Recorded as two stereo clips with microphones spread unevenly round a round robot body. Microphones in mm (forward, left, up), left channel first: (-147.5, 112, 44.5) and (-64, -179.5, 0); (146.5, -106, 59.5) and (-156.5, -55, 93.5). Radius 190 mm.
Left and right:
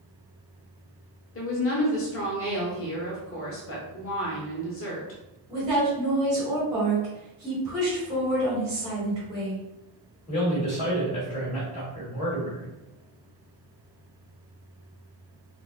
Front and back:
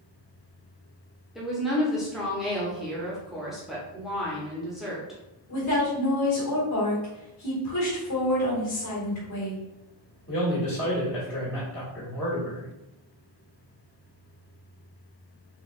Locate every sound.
1.4 s a woman speaking: 75° left, 1.0 m
5.5 s a woman speaking: 10° right, 1.8 m
10.3 s a man speaking: 35° left, 1.7 m